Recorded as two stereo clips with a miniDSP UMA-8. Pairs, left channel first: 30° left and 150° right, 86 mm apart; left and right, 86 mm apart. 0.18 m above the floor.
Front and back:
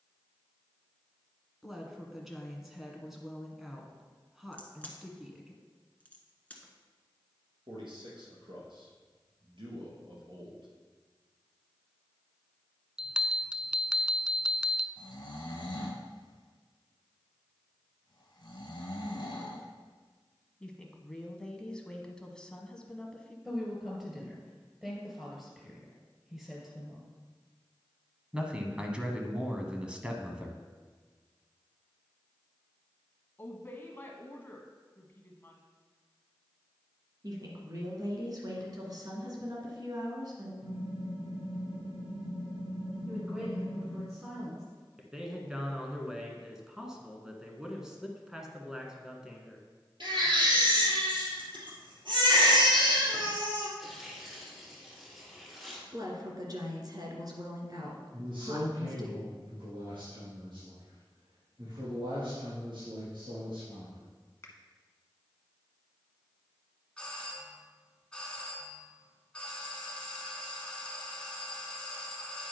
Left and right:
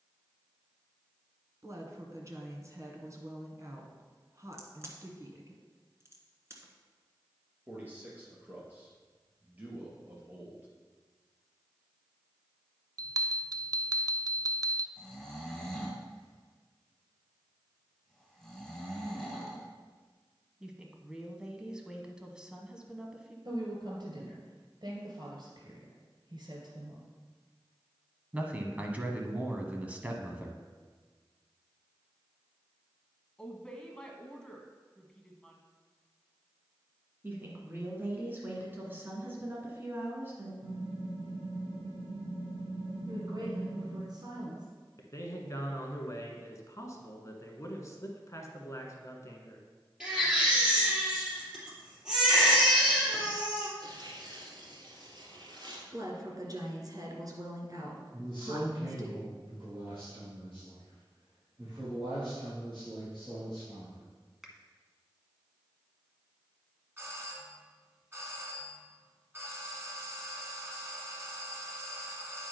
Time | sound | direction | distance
1.6 | a woman speaking | 65° right | 1.7 m
4.5 | a crack | 40° right | 1.5 m
7.7 | a man speaking | 155° right | 3.5 m
13.0 | a bell | 70° right | 0.5 m
15.0 | snoring | straight ahead | 1.9 m
20.6 | a woman speaking | 30° right | 1.0 m
23.4 | a woman speaking | 65° right | 2.5 m
28.3 | a man speaking | 100° right | 1.0 m
33.4 | a woman speaking | 20° left | 1.3 m
37.2 | a woman speaking | 145° right | 1.9 m
40.6 | typing on a keyboard | 140° right | 2.5 m
43.1 | a woman speaking | 80° right | 1.8 m
45.0 | a man speaking | 130° left | 1.4 m
50.0 | a baby crying | 170° right | 3.5 m
53.8 | tearing paper | 65° right | 2 m
55.9 | a woman speaking | 120° right | 2 m
58.1 | a man speaking | 150° right | 4 m
64.4 | a finger snap | 5° right | 1.2 m
67.0 | a doorbell | 45° right | 2.5 m